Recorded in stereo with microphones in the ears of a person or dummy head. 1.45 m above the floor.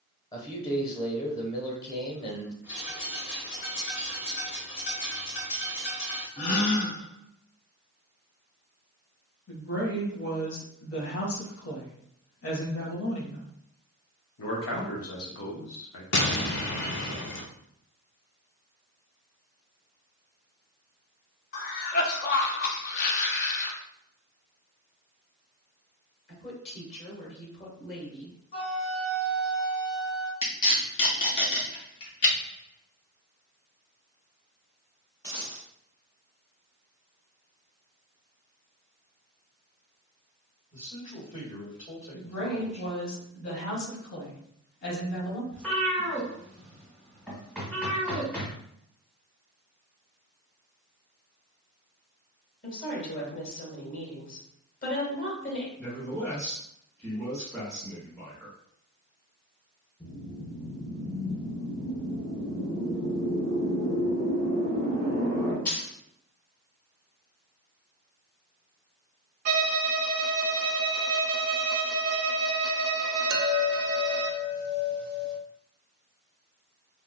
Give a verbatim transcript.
A few days later, the miller came and the grave was the house of clay, as in Babylonia. Your counters, I suppose. I... I put teacher where he put lady. The central figure of Toltec. The grave was the house of clay, as in Babylon. I'm sorry to have missed so many meetings, but I've not been able. Nevertheless, he was fascinated by her.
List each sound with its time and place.
0.3 s a man speaking: 25° left (ahead or behind), 1.0 m
2.6 s a bird: 65° left (ahead or behind), 1.7 m
6.4 s a gasp: 45° left (ahead or behind), 1.1 m
9.5 s a woman speaking: 80° left, 1.6 m
14.4 s a man speaking: 75° left (ahead or behind), 0.9 m
16.1 s an explosion: 55° left (ahead or behind), 0.8 m
21.5 s a cough: 55° left (ahead or behind), 0.8 m
26.3 s a woman speaking: 40° left (ahead or behind), 1.2 m
28.5 s a flute: 45° left (ahead or behind), 1.5 m
30.4 s tape being pulled: 60° left (ahead or behind), 1.2 m
35.2 s a dropped coin: 15° left (ahead or behind), 1.4 m
40.7 s a man speaking: 35° left (ahead or behind), 1.7 m
42.1 s a woman speaking: 60° left (ahead or behind), 1.7 m
45.5 s a cat meowing: 5° left (ahead or behind), 1.2 m
47.3 s knocking: 5° left (ahead or behind), 1.6 m
52.6 s a woman speaking: 50° left (ahead or behind), 1.7 m
55.8 s a man speaking: centre (ahead or behind), 1.6 m
60.0 s a whoosh: 20° left (ahead or behind), 1.3 m
65.7 s a dropped coin: 25° left (ahead or behind), 1.5 m
69.5 s a violin: 55° right (ahead or behind), 0.5 m
73.3 s a chime: 65° right (ahead or behind), 0.7 m